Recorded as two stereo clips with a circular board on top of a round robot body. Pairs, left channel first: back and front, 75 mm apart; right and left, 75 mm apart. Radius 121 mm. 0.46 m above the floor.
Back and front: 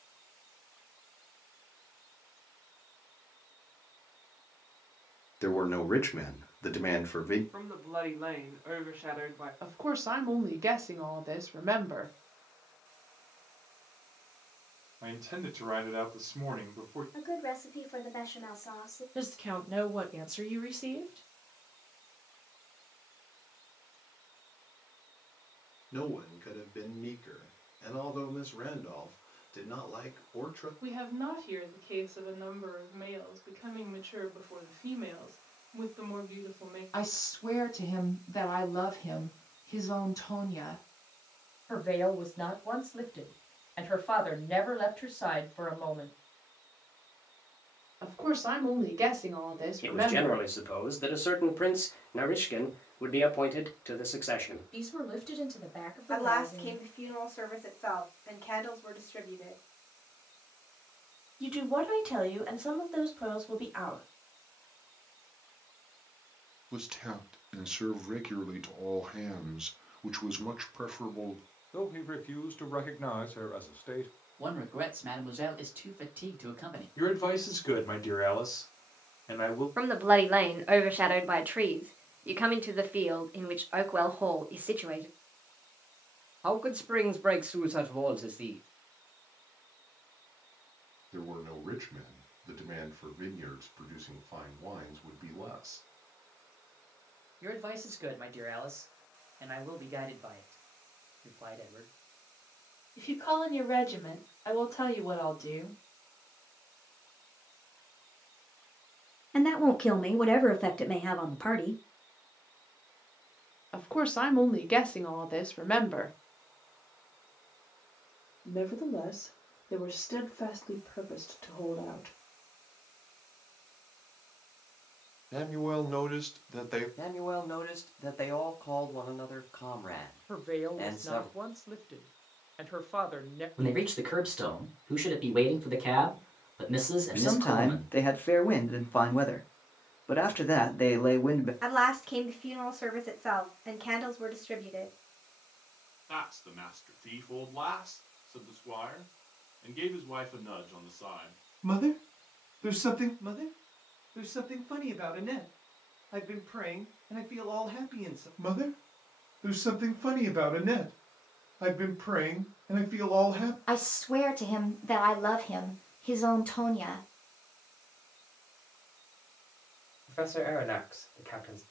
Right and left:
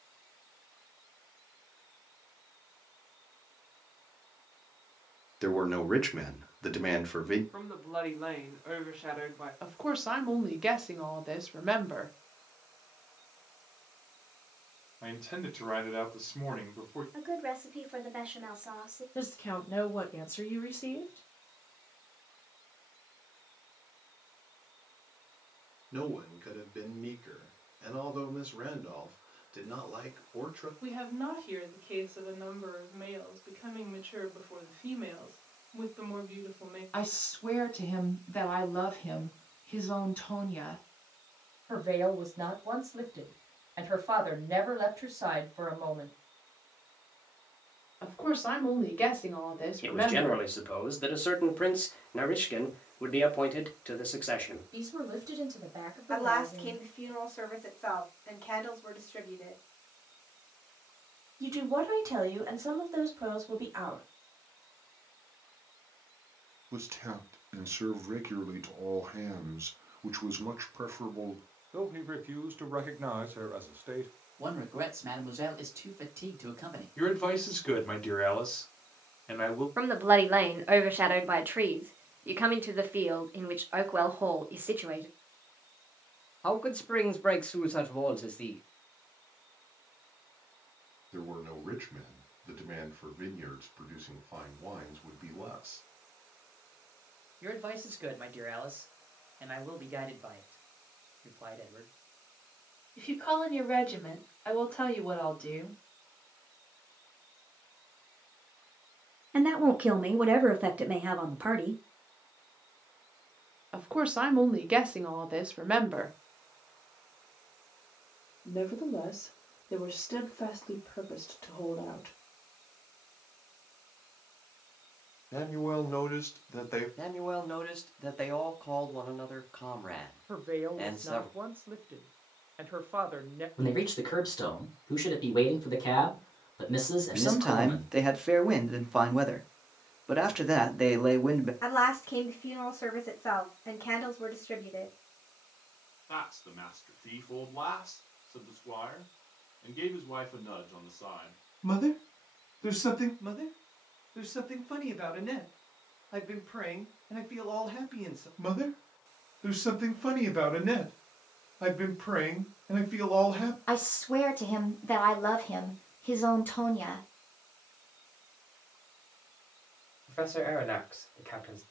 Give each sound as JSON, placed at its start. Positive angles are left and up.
{"t": 5.4, "sound": "a man speaking", "azimuth_deg": -175, "distance_m": 0.9}
{"t": 7.5, "sound": "a woman speaking", "azimuth_deg": 20, "distance_m": 1.3}
{"t": 9.6, "sound": "a woman speaking", "azimuth_deg": 10, "distance_m": 0.9}
{"t": 15.0, "sound": "a man speaking", "azimuth_deg": 0, "distance_m": 1.1}
{"t": 17.1, "sound": "a woman speaking", "azimuth_deg": 165, "distance_m": 1.1}
{"t": 19.1, "sound": "a woman speaking", "azimuth_deg": -70, "distance_m": 0.8}
{"t": 25.9, "sound": "a man speaking", "azimuth_deg": 145, "distance_m": 1.1}
{"t": 30.8, "sound": "a woman speaking", "azimuth_deg": 30, "distance_m": 1.7}
{"t": 36.9, "sound": "a woman speaking", "azimuth_deg": -150, "distance_m": 1.6}
{"t": 41.7, "sound": "a woman speaking", "azimuth_deg": 100, "distance_m": 1.7}
{"t": 48.0, "sound": "a woman speaking", "azimuth_deg": -30, "distance_m": 1.3}
{"t": 49.8, "sound": "a man speaking", "azimuth_deg": -145, "distance_m": 1.1}
{"t": 54.7, "sound": "a woman speaking", "azimuth_deg": 105, "distance_m": 1.7}
{"t": 56.1, "sound": "a woman speaking", "azimuth_deg": -150, "distance_m": 1.5}
{"t": 61.4, "sound": "a woman speaking", "azimuth_deg": 70, "distance_m": 1.5}
{"t": 66.7, "sound": "a man speaking", "azimuth_deg": 75, "distance_m": 0.8}
{"t": 71.7, "sound": "a man speaking", "azimuth_deg": 130, "distance_m": 0.8}
{"t": 74.4, "sound": "a man speaking", "azimuth_deg": 55, "distance_m": 1.6}
{"t": 77.0, "sound": "a man speaking", "azimuth_deg": -165, "distance_m": 1.3}
{"t": 79.8, "sound": "a woman speaking", "azimuth_deg": 50, "distance_m": 0.8}
{"t": 86.4, "sound": "a man speaking", "azimuth_deg": -40, "distance_m": 0.8}
{"t": 91.1, "sound": "a man speaking", "azimuth_deg": 25, "distance_m": 1.8}
{"t": 97.4, "sound": "a man speaking", "azimuth_deg": 35, "distance_m": 1.1}
{"t": 103.0, "sound": "a woman speaking", "azimuth_deg": -150, "distance_m": 1.5}
{"t": 109.3, "sound": "a woman speaking", "azimuth_deg": 125, "distance_m": 0.7}
{"t": 113.7, "sound": "a woman speaking", "azimuth_deg": 135, "distance_m": 0.7}
{"t": 118.5, "sound": "a woman speaking", "azimuth_deg": -135, "distance_m": 1.0}
{"t": 125.3, "sound": "a man speaking", "azimuth_deg": -95, "distance_m": 0.9}
{"t": 127.0, "sound": "a man speaking", "azimuth_deg": -160, "distance_m": 0.8}
{"t": 130.3, "sound": "a woman speaking", "azimuth_deg": 90, "distance_m": 0.7}
{"t": 133.6, "sound": "a man speaking", "azimuth_deg": -75, "distance_m": 1.6}
{"t": 137.1, "sound": "a man speaking", "azimuth_deg": 160, "distance_m": 0.8}
{"t": 141.6, "sound": "a woman speaking", "azimuth_deg": -80, "distance_m": 1.0}
{"t": 146.1, "sound": "a man speaking", "azimuth_deg": -90, "distance_m": 1.8}
{"t": 151.6, "sound": "a man speaking", "azimuth_deg": -65, "distance_m": 1.8}
{"t": 153.2, "sound": "a man speaking", "azimuth_deg": 0, "distance_m": 1.1}
{"t": 158.4, "sound": "a man speaking", "azimuth_deg": 10, "distance_m": 1.1}
{"t": 163.7, "sound": "a woman speaking", "azimuth_deg": -125, "distance_m": 0.8}
{"t": 170.1, "sound": "a man speaking", "azimuth_deg": -145, "distance_m": 1.7}